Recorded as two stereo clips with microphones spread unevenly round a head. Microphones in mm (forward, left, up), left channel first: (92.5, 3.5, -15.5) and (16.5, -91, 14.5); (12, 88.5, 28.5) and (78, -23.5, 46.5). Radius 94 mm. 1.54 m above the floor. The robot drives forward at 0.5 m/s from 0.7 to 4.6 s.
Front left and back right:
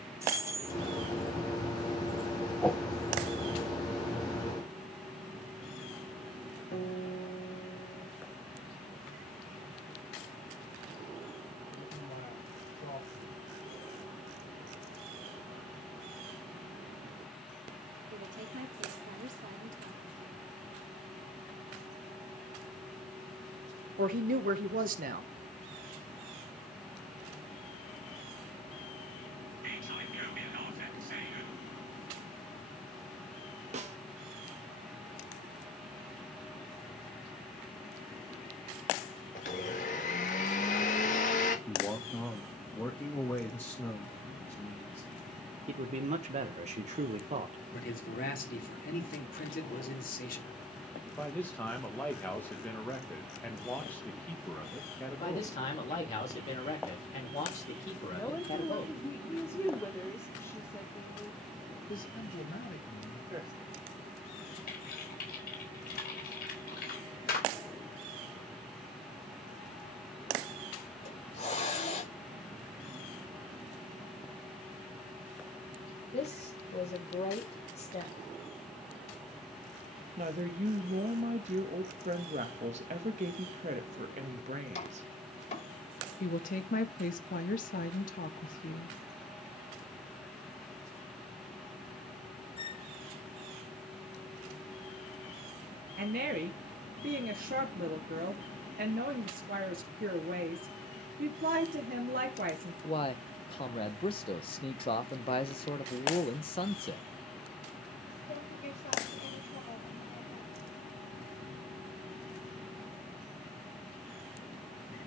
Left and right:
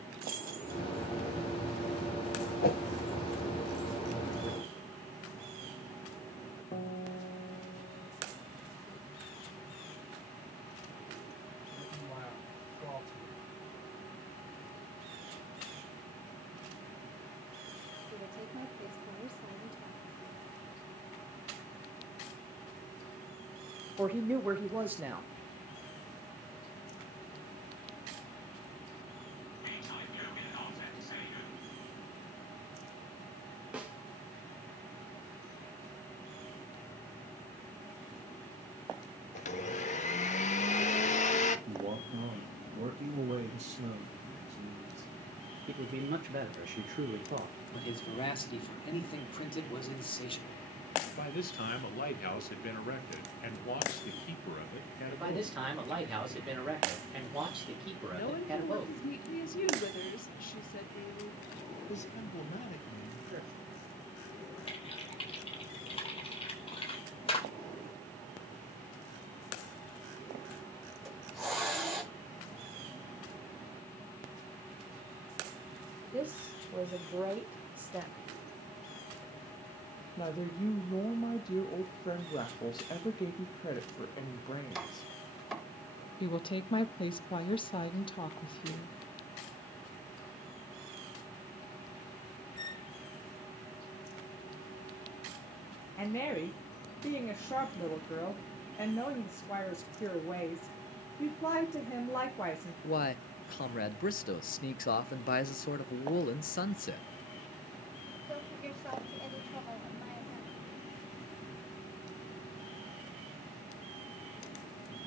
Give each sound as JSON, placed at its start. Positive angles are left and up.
{"t": 0.2, "sound": "keys jangling", "azimuth_deg": -65, "distance_m": 1.9}
{"t": 2.6, "sound": "a whoosh", "azimuth_deg": 135, "distance_m": 0.7}
{"t": 6.7, "sound": "a guitar", "azimuth_deg": 85, "distance_m": 3.0}
{"t": 11.7, "sound": "a man speaking", "azimuth_deg": 40, "distance_m": 7.0}
{"t": 18.1, "sound": "a woman speaking", "azimuth_deg": -125, "distance_m": 2.5}
{"t": 24.0, "sound": "a woman speaking", "azimuth_deg": -140, "distance_m": 1.4}
{"t": 29.6, "sound": "whispering", "azimuth_deg": -170, "distance_m": 2.5}
{"t": 33.7, "sound": "a snare drum", "azimuth_deg": -140, "distance_m": 1.6}
{"t": 39.4, "sound": "a blender", "azimuth_deg": 95, "distance_m": 1.3}
{"t": 41.7, "sound": "a man speaking", "azimuth_deg": -25, "distance_m": 2.0}
{"t": 45.7, "sound": "a man speaking", "azimuth_deg": -105, "distance_m": 1.4}
{"t": 47.7, "sound": "a man speaking", "azimuth_deg": 70, "distance_m": 3.5}
{"t": 51.0, "sound": "a man speaking", "azimuth_deg": 135, "distance_m": 1.7}
{"t": 55.1, "sound": "a man speaking", "azimuth_deg": 25, "distance_m": 4.0}
{"t": 58.1, "sound": "a woman speaking", "azimuth_deg": 130, "distance_m": 1.1}
{"t": 61.9, "sound": "a man speaking", "azimuth_deg": 90, "distance_m": 2.0}
{"t": 63.3, "sound": "a man speaking", "azimuth_deg": -75, "distance_m": 2.0}
{"t": 64.7, "sound": "typing on a keyboard", "azimuth_deg": 75, "distance_m": 4.0}
{"t": 71.0, "sound": "a hiss", "azimuth_deg": 30, "distance_m": 7.0}
{"t": 76.1, "sound": "a woman speaking", "azimuth_deg": 15, "distance_m": 1.6}
{"t": 80.2, "sound": "a woman speaking", "azimuth_deg": -170, "distance_m": 1.6}
{"t": 84.8, "sound": "chopping", "azimuth_deg": 30, "distance_m": 8.0}
{"t": 86.2, "sound": "a woman speaking", "azimuth_deg": 70, "distance_m": 1.3}
{"t": 92.6, "sound": "a squeak", "azimuth_deg": 80, "distance_m": 0.6}
{"t": 96.0, "sound": "a woman speaking", "azimuth_deg": -165, "distance_m": 1.2}
{"t": 102.8, "sound": "a man speaking", "azimuth_deg": 115, "distance_m": 0.7}
{"t": 108.3, "sound": "a woman speaking", "azimuth_deg": 30, "distance_m": 8.5}